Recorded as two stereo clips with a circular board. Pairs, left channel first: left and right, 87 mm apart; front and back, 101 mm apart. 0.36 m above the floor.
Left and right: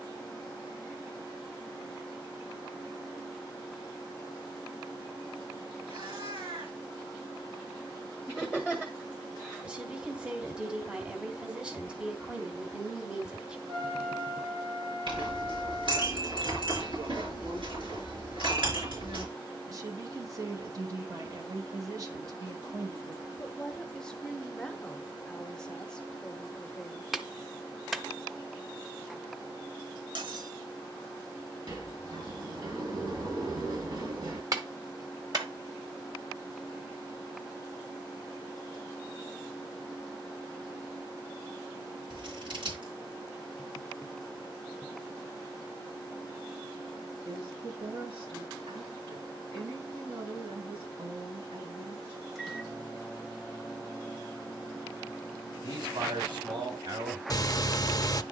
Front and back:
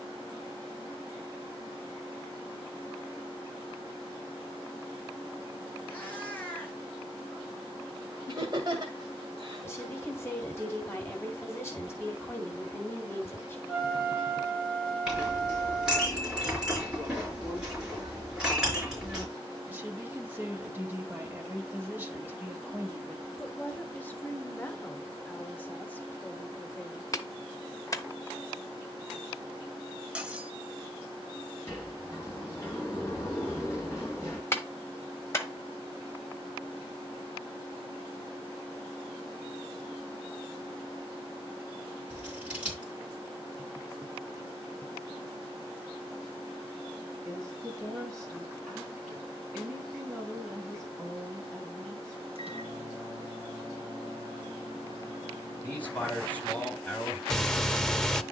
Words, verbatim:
Should be considered a duty by every physician to be acquainted with the new means of care. It should be considered a duty by every physician to be acquainted with. But why don't you scream now? Alice asked, folding her hands. Is the barrister anything other than his own evidence? He's fired small arrow.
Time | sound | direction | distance
5.9 | a cat meowing | 75° right | 3 m
8.3 | laughter | 165° right | 1.9 m
9.6 | a woman speaking | 25° right | 1.5 m
13.7 | a trumpet | 90° right | 3.5 m
15.1 | a clink | 95° right | 5 m
19.7 | a woman speaking | 115° right | 1.6 m
23.4 | a woman speaking | 25° left | 0.9 m
27.1 | a clap | 5° right | 0.8 m
30.1 | cutlery clinking | 100° right | 0.8 m
31.7 | a sliding door | 65° right | 3 m
34.5 | a clap | 55° right | 1.3 m
42.1 | scissors | 105° right | 3.5 m
47.2 | a woman speaking | 85° right | 4.5 m
52.4 | a microwave | 170° right | 2.5 m
55.6 | a man speaking | 70° right | 2.5 m
57.3 | breathing | 80° left | 0.5 m